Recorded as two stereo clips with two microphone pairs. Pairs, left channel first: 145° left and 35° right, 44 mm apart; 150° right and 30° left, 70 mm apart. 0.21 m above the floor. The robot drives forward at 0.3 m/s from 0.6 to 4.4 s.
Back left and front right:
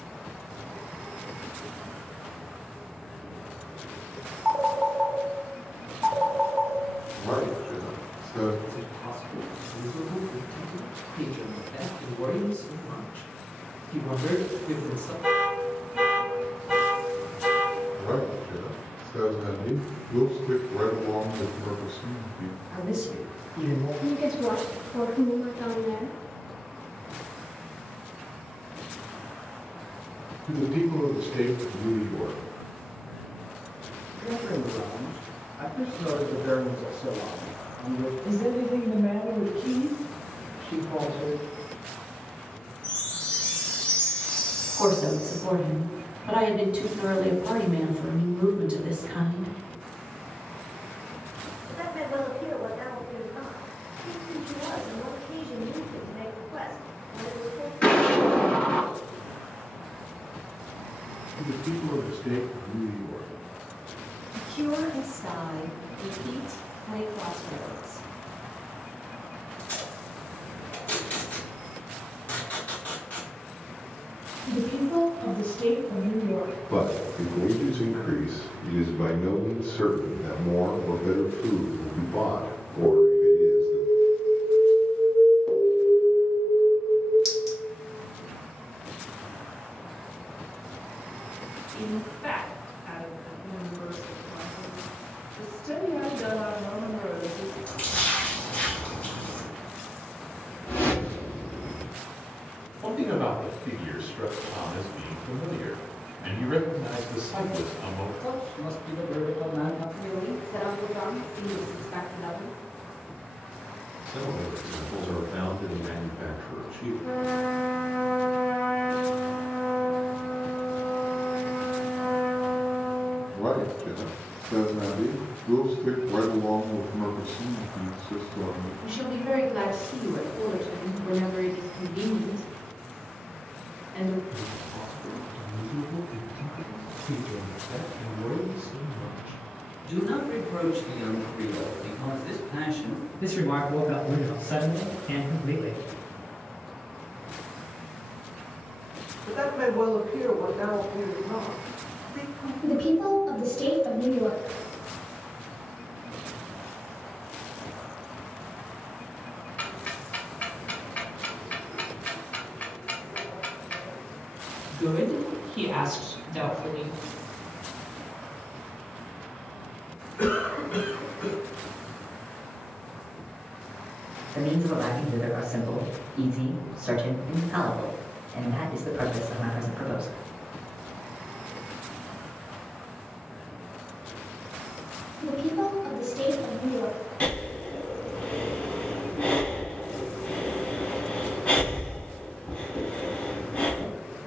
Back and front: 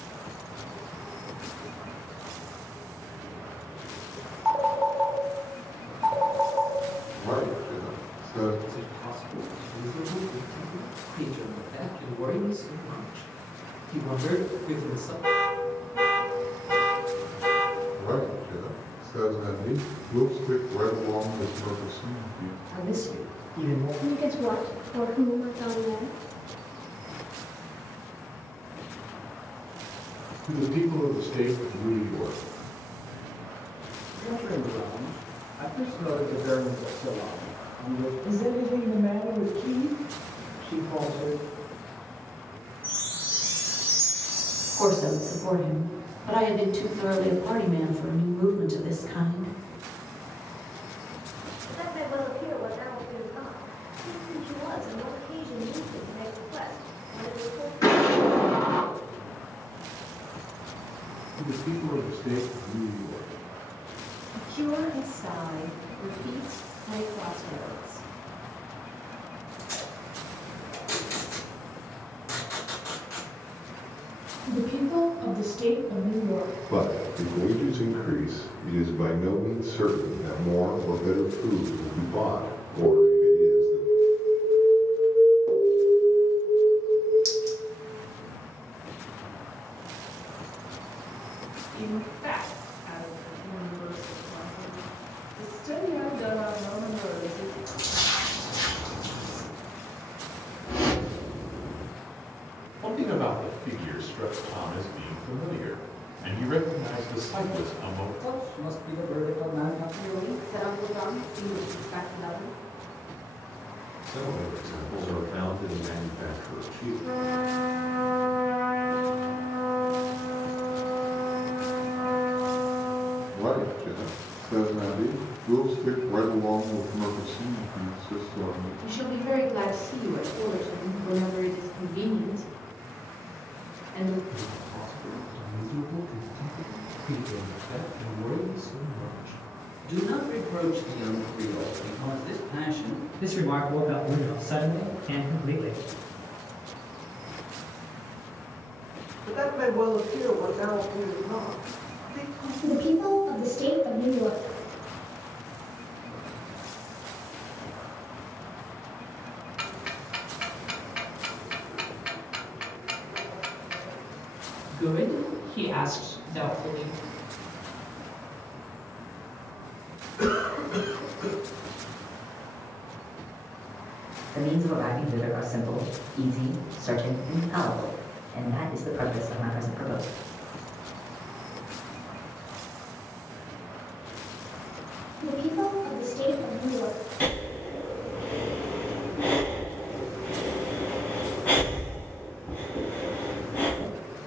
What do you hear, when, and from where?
4.5 s a phone ringing: straight ahead, 0.5 m
7.2 s a man speaking: 145° right, 1.0 m
8.7 s a man speaking: 150° left, 1.4 m
15.2 s an alarm: 110° right, 1.6 m
18.0 s a man speaking: 135° right, 1.7 m
22.7 s a man speaking: 105° right, 1.8 m
24.0 s a woman speaking: 15° left, 1.5 m
30.5 s a man speaking: 30° right, 1.6 m
34.1 s a man speaking: 85° right, 1.5 m
38.2 s a woman speaking: 110° right, 1.0 m
42.8 s a chime: 165° left, 1.7 m
44.8 s a woman speaking: 75° right, 1.7 m
51.7 s a woman speaking: 75° right, 1.1 m
57.8 s an explosion: 165° right, 1.3 m
61.4 s a man speaking: 5° left, 1.2 m
64.3 s a woman speaking: 45° left, 1.0 m
69.6 s tape being pulled: straight behind, 1.8 m
74.5 s a woman speaking: 115° left, 1.3 m
76.7 s a man speaking: straight behind, 1.1 m
82.8 s an alarm: 150° right, 1.0 m
87.2 s a clink: 115° right, 1.3 m
91.7 s a woman speaking: 155° right, 1.8 m
97.7 s a splash: 165° right, 1.4 m
100.7 s a whoosh: 175° left, 1.4 m
102.8 s a man speaking: 45° right, 1.6 m
108.2 s a man speaking: 160° right, 1.3 m
110.0 s a woman speaking: 165° left, 1.5 m
114.0 s a man speaking: 80° right, 1.3 m
117.0 s a trumpet: 150° left, 1.6 m
123.3 s a man speaking: 135° left, 1.6 m
128.8 s a woman speaking: 105° right, 1.7 m
134.3 s a man speaking: 15° right, 1.5 m
139.8 s a man speaking: 140° right, 1.6 m
143.2 s a man speaking: 150° left, 1.9 m
149.3 s a woman speaking: 65° right, 1.0 m
152.6 s a woman speaking: 150° right, 1.9 m
159.6 s ticking: 105° left, 0.5 m
164.7 s a woman speaking: 115° right, 1.9 m
170.2 s a cough: 165° left, 1.9 m
174.3 s a man speaking: 35° right, 1.0 m
180.1 s whispering: 10° right, 1.7 m
185.2 s a woman speaking: 100° right, 1.2 m
187.2 s breathing: 165° left, 0.8 m